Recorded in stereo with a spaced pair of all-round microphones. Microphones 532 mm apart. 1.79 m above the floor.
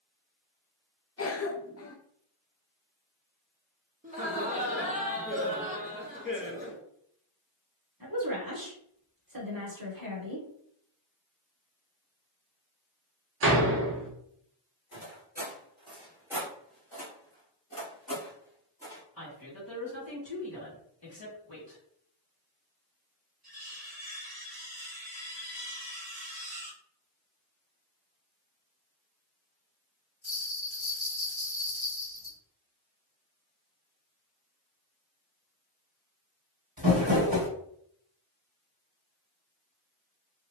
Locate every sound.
1.2 s a cough: 30° left (ahead or behind), 0.5 m
4.0 s laughter: 15° right (ahead or behind), 0.8 m
8.0 s a woman speaking: 40° right (ahead or behind), 1.1 m
13.4 s a door slam: 25° right (ahead or behind), 0.6 m
14.9 s footsteps: 20° right (ahead or behind), 1.8 m; by 19.0 s 25° left (ahead or behind), 2.5 m
19.2 s a woman speaking: 30° left (ahead or behind), 1.5 m
23.4 s cutlery clinking: 15° right (ahead or behind), 1.0 m
30.2 s a bell: 60° left (ahead or behind), 1.1 m
36.8 s crumpling: 40° right (ahead or behind), 1.2 m